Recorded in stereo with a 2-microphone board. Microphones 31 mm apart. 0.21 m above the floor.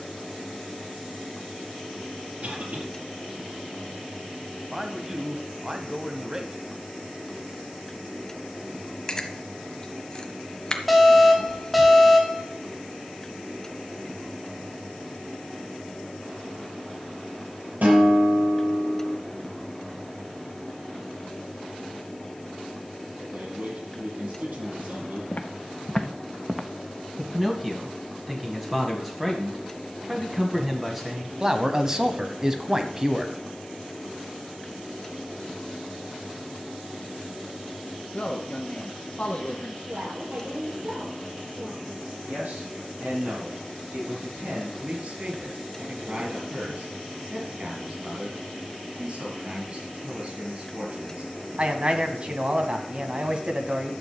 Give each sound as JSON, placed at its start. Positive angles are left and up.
{"t": 2.4, "sound": "a cough", "side_deg": -55, "distance_m": 4.5}
{"t": 4.6, "sound": "a man speaking", "side_deg": -20, "distance_m": 0.9}
{"t": 9.1, "sound": "chewing", "side_deg": 25, "distance_m": 1.1}
{"t": 10.9, "sound": "an alarm", "side_deg": -5, "distance_m": 2.5}
{"t": 17.8, "sound": "a guitar", "side_deg": -75, "distance_m": 4.5}
{"t": 23.2, "sound": "a man speaking", "side_deg": -75, "distance_m": 8.0}
{"t": 25.3, "sound": "footsteps", "side_deg": 60, "distance_m": 1.4}
{"t": 27.2, "sound": "a man speaking", "side_deg": -10, "distance_m": 1.3}
{"t": 31.4, "sound": "a man speaking", "side_deg": -20, "distance_m": 1.1}
{"t": 38.1, "sound": "a man speaking", "side_deg": 40, "distance_m": 1.5}
{"t": 39.9, "sound": "a woman speaking", "side_deg": -75, "distance_m": 5.0}
{"t": 42.3, "sound": "a man speaking", "side_deg": -80, "distance_m": 7.0}
{"t": 44.8, "sound": "a man speaking", "side_deg": -40, "distance_m": 4.0}
{"t": 51.6, "sound": "a man speaking", "side_deg": -40, "distance_m": 1.6}